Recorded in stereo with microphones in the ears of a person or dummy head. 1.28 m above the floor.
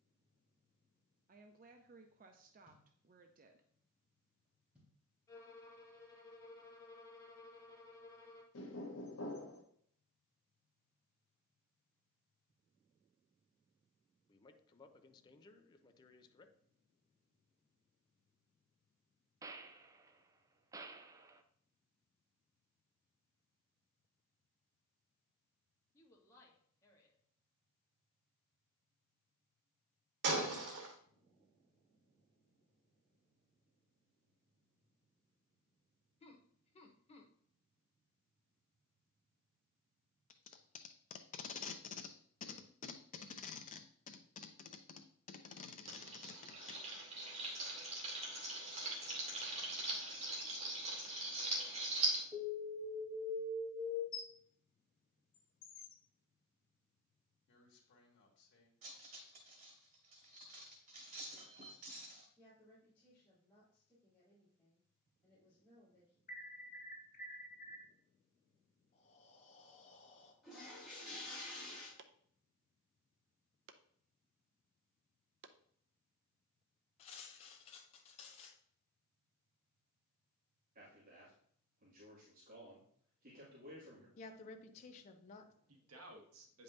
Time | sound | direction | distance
1.3 | a woman speaking | 40° right (ahead or behind) | 0.6 m
2.7 | a thud | 5° right (ahead or behind) | 2.5 m
5.3 | a violin | 20° left (ahead or behind) | 1.8 m
8.5 | knocking | 90° left | 1.4 m
14.3 | a man speaking | 20° left (ahead or behind) | 0.7 m
19.4 | a gunshot | 20° right (ahead or behind) | 0.5 m
25.9 | a woman speaking | 20° left (ahead or behind) | 1.9 m
30.2 | breaking glass | 65° right (ahead or behind) | 1.4 m
36.2 | laughter | 35° left (ahead or behind) | 1.1 m
40.3 | tape being pulled | 40° left (ahead or behind) | 0.5 m
45.9 | frying | 35° right (ahead or behind) | 2 m
52.3 | an alarm | 25° right (ahead or behind) | 3 m
54.1 | a squeak | 40° left (ahead or behind) | 1.0 m
57.5 | a man speaking | 65° left (ahead or behind) | 1.8 m
58.8 | cutlery clinking | 45° right (ahead or behind) | 1.3 m
62.4 | a woman speaking | 10° left (ahead or behind) | 3.5 m
66.3 | an alarm | 40° left (ahead or behind) | 1.5 m
68.9 | breathing | 35° left (ahead or behind) | 1.4 m
70.4 | a toilet flushing | centre (ahead or behind) | 4 m
72.0 | chopping | 55° right (ahead or behind) | 0.6 m
77.0 | cutlery clinking | 35° left (ahead or behind) | 1.0 m
80.8 | a man speaking | 50° right (ahead or behind) | 2.5 m
84.2 | a woman speaking | 40° left (ahead or behind) | 1.0 m
85.7 | a man speaking | 85° right | 1.4 m